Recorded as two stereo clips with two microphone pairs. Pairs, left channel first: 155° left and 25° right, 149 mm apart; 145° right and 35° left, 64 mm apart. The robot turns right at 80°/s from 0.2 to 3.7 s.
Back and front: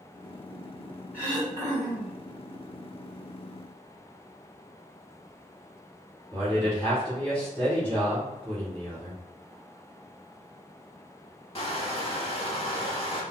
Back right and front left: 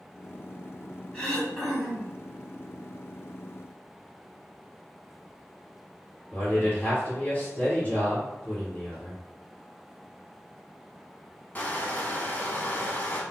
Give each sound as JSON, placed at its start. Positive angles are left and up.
{"t": 1.1, "sound": "throat clearing", "azimuth_deg": -80, "distance_m": 1.7}
{"t": 6.3, "sound": "a man speaking", "azimuth_deg": -130, "distance_m": 1.7}
{"t": 11.6, "sound": "crushing", "azimuth_deg": 180, "distance_m": 0.7}